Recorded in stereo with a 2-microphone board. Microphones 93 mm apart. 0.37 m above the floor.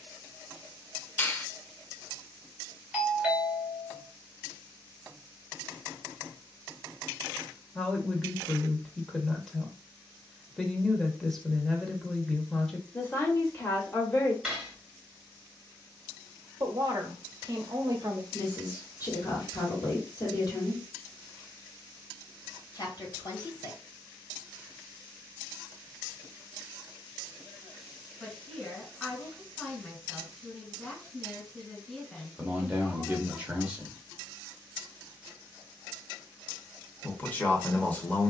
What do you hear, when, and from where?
1.2 s a finger snap: 20° left (ahead or behind), 0.6 m
2.9 s a doorbell: 10° right (ahead or behind), 1.6 m
7.8 s a woman speaking: 5° left (ahead or behind), 1.0 m
12.9 s a woman speaking: 25° left (ahead or behind), 1.2 m
14.4 s cutlery clinking: 5° right (ahead or behind), 1.1 m
16.6 s a woman speaking: 40° right (ahead or behind), 1.0 m
18.3 s a woman speaking: 35° left (ahead or behind), 1.7 m
22.7 s a woman speaking: 50° left (ahead or behind), 1.8 m
28.2 s a woman speaking: 5° left (ahead or behind), 2.0 m
32.4 s a man speaking: 15° right (ahead or behind), 1.0 m
37.0 s a man speaking: 20° left (ahead or behind), 0.9 m